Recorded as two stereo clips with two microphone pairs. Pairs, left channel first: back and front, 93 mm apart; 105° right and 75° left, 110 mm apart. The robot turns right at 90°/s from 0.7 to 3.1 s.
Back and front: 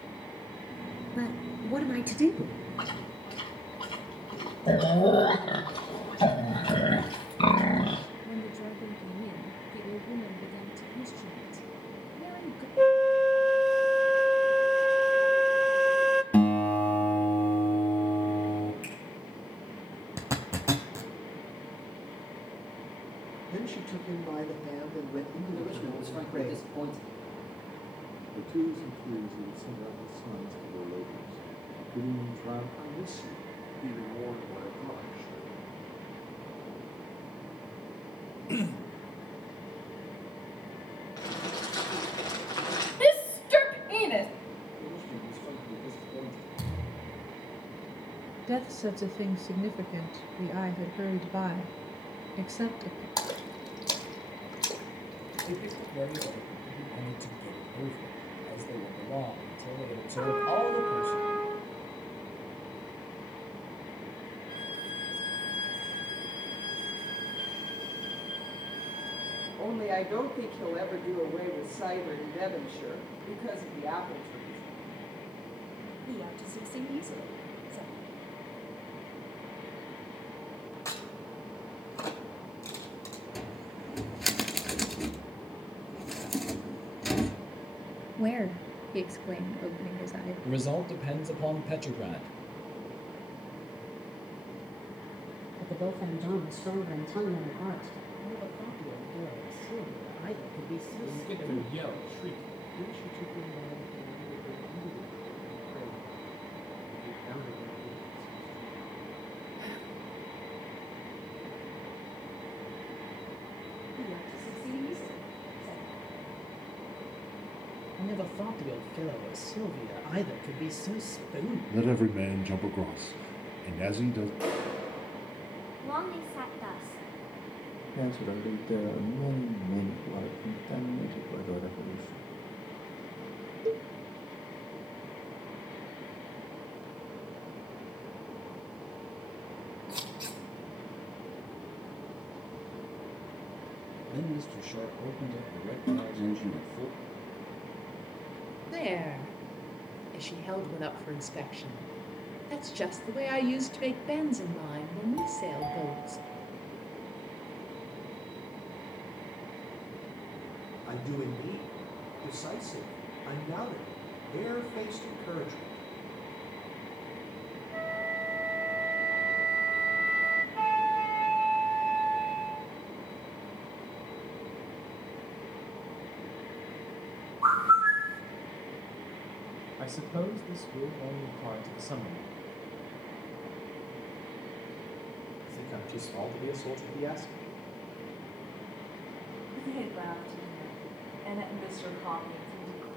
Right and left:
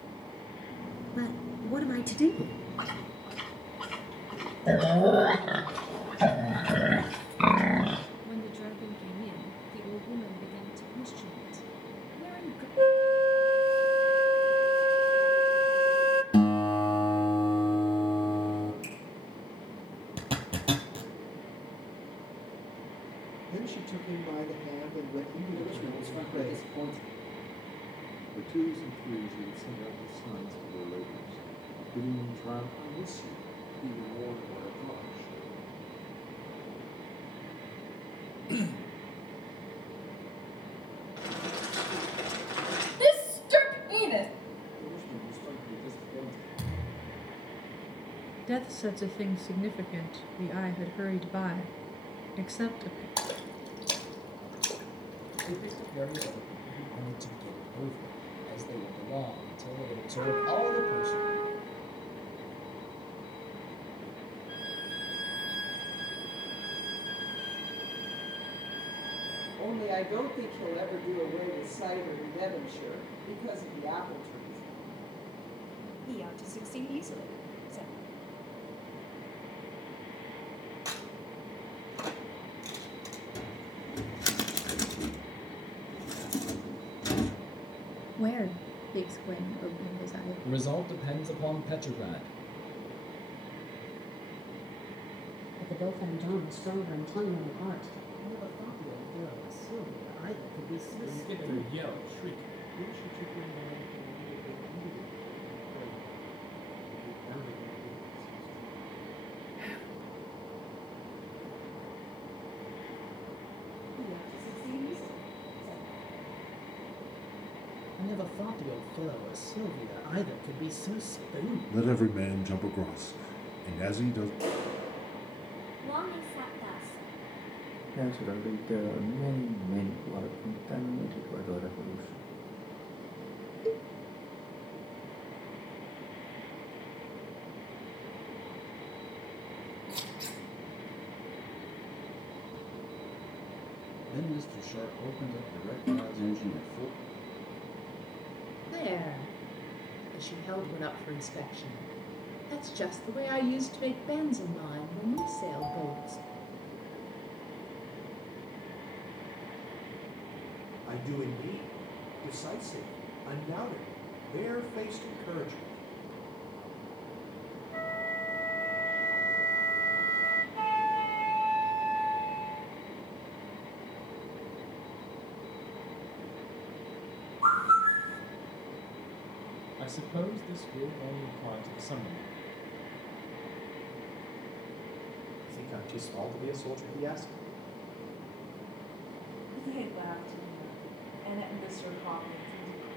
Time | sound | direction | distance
1.1 | a woman speaking | 135° right | 1.2 m
2.8 | chewing | 130° left | 1.9 m
8.3 | a woman speaking | 170° left | 1.7 m
12.8 | a flute | 85° left | 0.5 m
16.3 | a guitar | 115° right | 1.6 m
18.8 | a finger snap | 75° left | 6 m
20.2 | a zipper | 55° left | 1.2 m
23.5 | a man speaking | 100° left | 5.5 m
25.6 | a man speaking | 70° left | 8 m
28.4 | a man speaking | 10° right | 2.5 m
32.8 | a man speaking | 70° left | 6.5 m
38.5 | throat clearing | 140° right | 0.7 m
41.2 | crumpling | 130° left | 6 m
43.0 | a shout | 110° left | 2.5 m
44.8 | a man speaking | 135° left | 6 m
46.6 | a thud | 120° left | 4.5 m
48.5 | a woman speaking | 5° right | 1.3 m
53.2 | a splash | 150° right | 1.5 m
55.5 | a man speaking | 130° right | 1.8 m
60.2 | a trumpet | 80° left | 5 m
64.5 | a violin | 155° left | 5.5 m
69.6 | a woman speaking | 70° left | 6.5 m
76.1 | a woman speaking | 15° right | 2.5 m
80.8 | a crack | 130° left | 2 m
83.3 | a cupboard door | 90° right | 1.2 m
88.2 | a woman speaking | 85° right | 1.2 m
90.4 | a man speaking | 90° right | 1.6 m
95.6 | a woman speaking | 60° left | 3.5 m
98.2 | a man speaking | 110° left | 1.5 m
101.0 | a man speaking | 105° left | 3 m
102.8 | a man speaking | 90° left | 7.5 m
109.6 | whispering | straight ahead | 2.5 m
114.0 | a woman speaking | 85° left | 4 m
118.0 | a man speaking | 80° left | 2 m
121.7 | a man speaking | 60° right | 1.4 m
124.4 | a clap | 75° left | 6 m
125.8 | a woman speaking | 75° left | 4 m
128.0 | a man speaking | 150° left | 4 m
133.7 | a cowbell | 20° right | 0.5 m
139.9 | scissors | 40° left | 3.5 m
144.1 | a man speaking | 70° right | 2.0 m
145.9 | a toilet flushing | 165° left | 1.6 m
148.7 | a woman speaking | 90° right | 1.5 m
155.2 | a doorbell | 25° left | 4 m
160.8 | a man speaking | 120° left | 7 m
167.7 | a flute | 60° right | 0.5 m
170.6 | a flute | 75° left | 7.5 m
177.4 | a bird | 50° left | 2 m
179.8 | a man speaking | 55° left | 3.5 m
185.4 | a man speaking | 125° left | 6 m
189.6 | a woman speaking | 65° left | 6.5 m